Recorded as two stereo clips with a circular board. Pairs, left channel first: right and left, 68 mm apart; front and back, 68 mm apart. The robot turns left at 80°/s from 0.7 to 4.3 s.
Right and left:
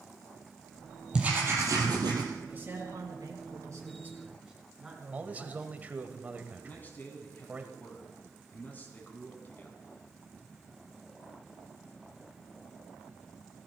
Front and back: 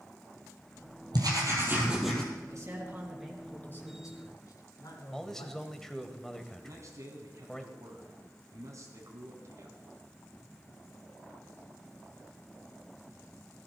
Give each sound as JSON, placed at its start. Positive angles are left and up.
{"t": 1.1, "sound": "writing", "azimuth_deg": 165, "distance_m": 3.5}
{"t": 2.5, "sound": "a man speaking", "azimuth_deg": 155, "distance_m": 3.5}
{"t": 5.1, "sound": "a man speaking", "azimuth_deg": 75, "distance_m": 1.3}
{"t": 6.6, "sound": "a man speaking", "azimuth_deg": -150, "distance_m": 3.0}